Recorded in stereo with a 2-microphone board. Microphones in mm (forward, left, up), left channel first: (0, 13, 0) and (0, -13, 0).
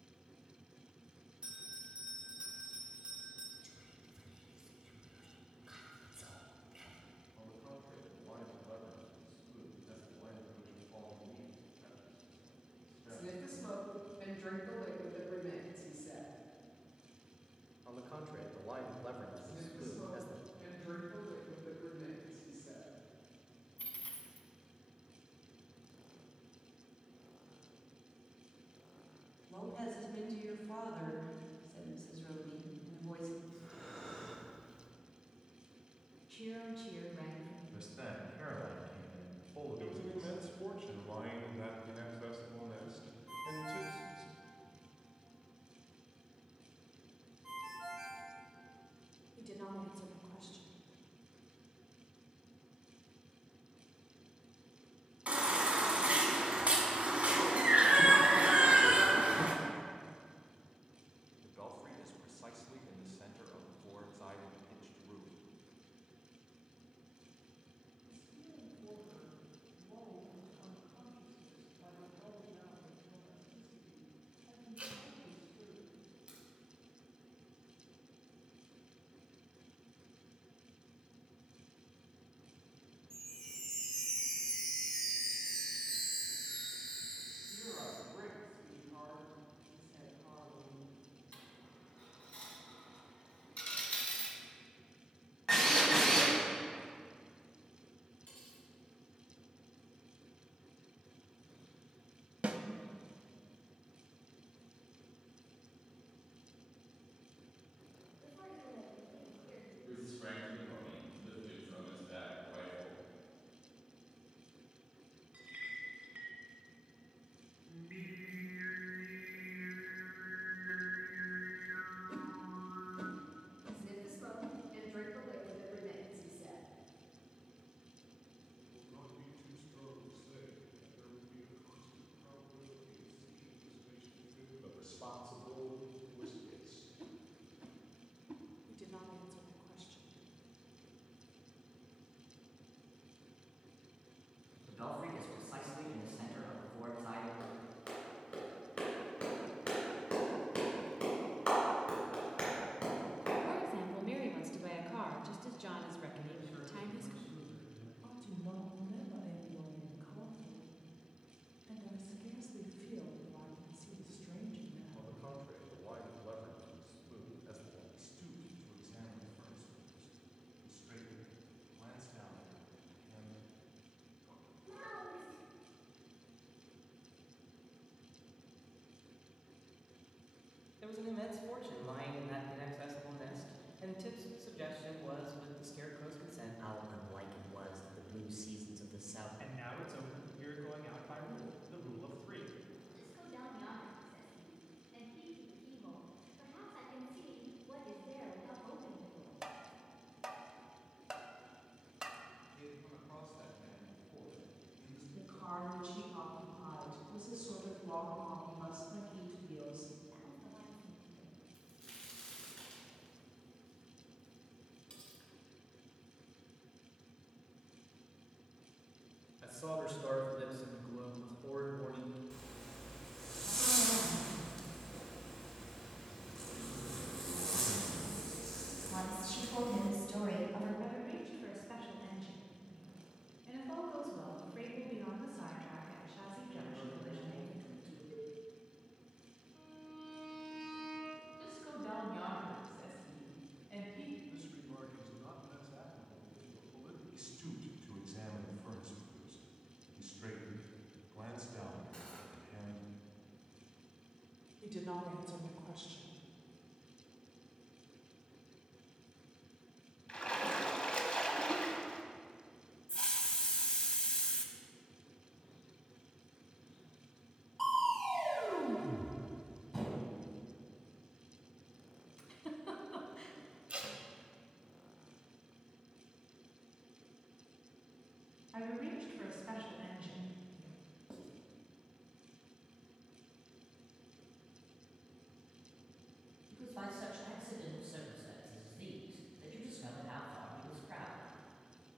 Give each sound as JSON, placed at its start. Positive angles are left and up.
{"t": 1.4, "sound": "a bell", "side_deg": -45, "distance_m": 1.9}
{"t": 3.6, "sound": "whispering", "side_deg": -20, "distance_m": 1.4}
{"t": 7.3, "sound": "a man speaking", "side_deg": 55, "distance_m": 2.5}
{"t": 13.1, "sound": "a woman speaking", "side_deg": 55, "distance_m": 2.5}
{"t": 17.9, "sound": "a man speaking", "side_deg": -15, "distance_m": 0.9}
{"t": 19.4, "sound": "a woman speaking", "side_deg": 30, "distance_m": 2.0}
{"t": 23.8, "sound": "a dropped coin", "side_deg": 80, "distance_m": 0.8}
{"t": 29.5, "sound": "a woman speaking", "side_deg": 50, "distance_m": 1.7}
{"t": 33.5, "sound": "breathing", "side_deg": 40, "distance_m": 3.0}
{"t": 36.3, "sound": "a woman speaking", "side_deg": 5, "distance_m": 1.1}
{"t": 37.7, "sound": "a man speaking", "side_deg": -35, "distance_m": 1.5}
{"t": 39.8, "sound": "a man speaking", "side_deg": -20, "distance_m": 1.2}
{"t": 43.3, "sound": "a ringtone", "side_deg": -30, "distance_m": 2.0}
{"t": 49.4, "sound": "a woman speaking", "side_deg": 15, "distance_m": 1.3}
{"t": 55.3, "sound": "a baby crying", "side_deg": -70, "distance_m": 1.2}
{"t": 61.4, "sound": "a man speaking", "side_deg": 10, "distance_m": 0.8}
{"t": 68.0, "sound": "a woman speaking", "side_deg": -60, "distance_m": 2.5}
{"t": 74.8, "sound": "tape being pulled", "side_deg": -60, "distance_m": 0.8}
{"t": 76.3, "sound": "a crack", "side_deg": -40, "distance_m": 2.0}
{"t": 83.1, "sound": "a chime", "side_deg": 30, "distance_m": 2.0}
{"t": 87.5, "sound": "a woman speaking", "side_deg": -55, "distance_m": 2.0}
{"t": 91.3, "sound": "a dropped coin", "side_deg": 70, "distance_m": 1.4}
{"t": 95.5, "sound": "a drill", "side_deg": 25, "distance_m": 1.9}
{"t": 98.3, "sound": "cutlery clinking", "side_deg": 65, "distance_m": 3.0}
{"t": 102.4, "sound": "a snare drum", "side_deg": -65, "distance_m": 0.5}
{"t": 108.2, "sound": "a woman speaking", "side_deg": 45, "distance_m": 3.5}
{"t": 109.8, "sound": "a man speaking", "side_deg": 15, "distance_m": 2.5}
{"t": 115.3, "sound": "a clink", "side_deg": -70, "distance_m": 1.6}
{"t": 117.7, "sound": "singing", "side_deg": -65, "distance_m": 1.1}
{"t": 122.1, "sound": "a whoosh", "side_deg": -25, "distance_m": 0.7}
{"t": 123.7, "sound": "a woman speaking", "side_deg": -35, "distance_m": 1.6}
{"t": 128.6, "sound": "a man speaking", "side_deg": 5, "distance_m": 1.9}
{"t": 134.6, "sound": "a man speaking", "side_deg": 40, "distance_m": 1.0}
{"t": 136.2, "sound": "a whoosh", "side_deg": -75, "distance_m": 0.7}
{"t": 138.7, "sound": "a woman speaking", "side_deg": 0, "distance_m": 0.9}
{"t": 144.7, "sound": "a man speaking", "side_deg": -60, "distance_m": 3.0}
{"t": 147.4, "sound": "a clap", "side_deg": 65, "distance_m": 3.0}
{"t": 153.5, "sound": "a woman speaking", "side_deg": -20, "distance_m": 0.8}
{"t": 156.2, "sound": "a man speaking", "side_deg": 60, "distance_m": 3.0}
{"t": 158.0, "sound": "a woman speaking", "side_deg": 20, "distance_m": 1.6}
{"t": 164.9, "sound": "a man speaking", "side_deg": -5, "distance_m": 1.1}
{"t": 167.9, "sound": "a man speaking", "side_deg": -25, "distance_m": 1.8}
{"t": 174.6, "sound": "a child speaking", "side_deg": -60, "distance_m": 1.8}
{"t": 180.8, "sound": "a man speaking", "side_deg": -10, "distance_m": 1.2}
{"t": 186.6, "sound": "a man speaking", "side_deg": -20, "distance_m": 1.0}
{"t": 189.4, "sound": "a man speaking", "side_deg": 40, "distance_m": 1.4}
{"t": 192.9, "sound": "a woman speaking", "side_deg": 15, "distance_m": 1.4}
{"t": 199.4, "sound": "tapping", "side_deg": -20, "distance_m": 0.6}
{"t": 202.5, "sound": "a man speaking", "side_deg": 45, "distance_m": 2.5}
{"t": 205.1, "sound": "a woman speaking", "side_deg": -60, "distance_m": 3.0}
{"t": 210.1, "sound": "a woman speaking", "side_deg": -60, "distance_m": 1.9}
{"t": 211.5, "sound": "a crack", "side_deg": 35, "distance_m": 1.8}
{"t": 214.9, "sound": "cutlery clinking", "side_deg": 60, "distance_m": 1.7}
{"t": 219.4, "sound": "a man speaking", "side_deg": -10, "distance_m": 1.0}
{"t": 222.3, "sound": "a zipper", "side_deg": 25, "distance_m": 1.4}
{"t": 228.9, "sound": "a woman speaking", "side_deg": 50, "distance_m": 3.0}
{"t": 230.8, "sound": "a woman speaking", "side_deg": -10, "distance_m": 1.3}
{"t": 236.5, "sound": "a man speaking", "side_deg": -45, "distance_m": 2.5}
{"t": 238.1, "sound": "a cowbell", "side_deg": 5, "distance_m": 1.3}
{"t": 239.6, "sound": "a violin", "side_deg": 15, "distance_m": 1.3}
{"t": 241.3, "sound": "a woman speaking", "side_deg": 50, "distance_m": 1.9}
{"t": 244.3, "sound": "a man speaking", "side_deg": -30, "distance_m": 1.4}
{"t": 247.1, "sound": "a man speaking", "side_deg": -40, "distance_m": 1.3}
{"t": 251.9, "sound": "cutlery clinking", "side_deg": 55, "distance_m": 1.0}
{"t": 254.6, "sound": "a woman speaking", "side_deg": -20, "distance_m": 1.1}
{"t": 260.1, "sound": "a splash", "side_deg": 55, "distance_m": 0.8}
{"t": 262.9, "sound": "a hiss", "side_deg": 50, "distance_m": 0.6}
{"t": 267.6, "sound": "crushing", "side_deg": 15, "distance_m": 1.1}
{"t": 272.2, "sound": "a giggle", "side_deg": 35, "distance_m": 0.8}
{"t": 273.7, "sound": "tape being pulled", "side_deg": -55, "distance_m": 0.8}
{"t": 278.5, "sound": "a woman speaking", "side_deg": -50, "distance_m": 2.0}
{"t": 281.1, "sound": "writing", "side_deg": -35, "distance_m": 1.2}
{"t": 286.5, "sound": "a man speaking", "side_deg": -60, "distance_m": 2.0}